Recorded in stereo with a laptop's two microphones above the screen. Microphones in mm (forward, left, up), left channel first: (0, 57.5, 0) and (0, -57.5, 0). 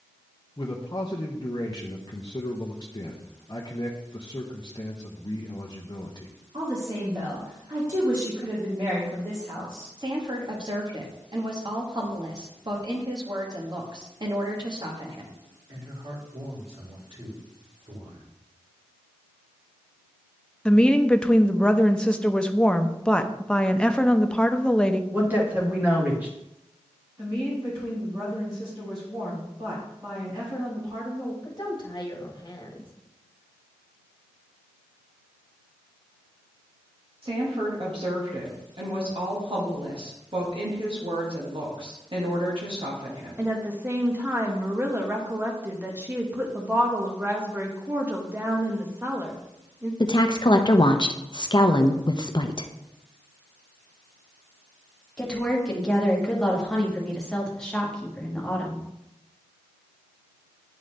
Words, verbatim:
With a positive duration of considerable extent, I connect the circumstance of re-eligibility. All the same, though, I do wish you could have been married from this house. Stanford observed it, and was all humbleness, both in his words and looks, in order to soften him. And her heart warmed somewhat, too, the wine. The meeting between the brother and sister was warm, but, by an effort on the part of the lady... What depth have we now reached? The meeting between the brother and sister was warm, but, by an effort on the part of the... But don't tie your own hands. Stanford observed it, and was all humbleness, both in his words and looks, in order to soften him. And at the same time, Marilla recollected that she had put the bottle of raspberry cordial down in the cellar. The tax collector watched, scowling with spite. Get to work and gather a good lot of honey for me to sell to the shopkeeper in the autumn.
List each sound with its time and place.
0.6 s a man speaking: 40° left (ahead or behind), 0.6 m
6.5 s a woman speaking: 45° right (ahead or behind), 1.9 m
10.0 s a woman speaking: 40° right (ahead or behind), 1.1 m
15.7 s a man speaking: 65° right (ahead or behind), 3 m
20.6 s a woman speaking: 10° left (ahead or behind), 0.6 m
25.1 s a man speaking: 15° right (ahead or behind), 1.2 m
27.2 s a woman speaking: 45° right (ahead or behind), 3 m
31.4 s a woman speaking: 45° left (ahead or behind), 1.4 m
37.2 s a woman speaking: 50° right (ahead or behind), 1.6 m
43.4 s a woman speaking: 20° right (ahead or behind), 0.9 m
50.0 s a woman speaking: 40° left (ahead or behind), 0.6 m
55.2 s a woman speaking: 5° left (ahead or behind), 1.3 m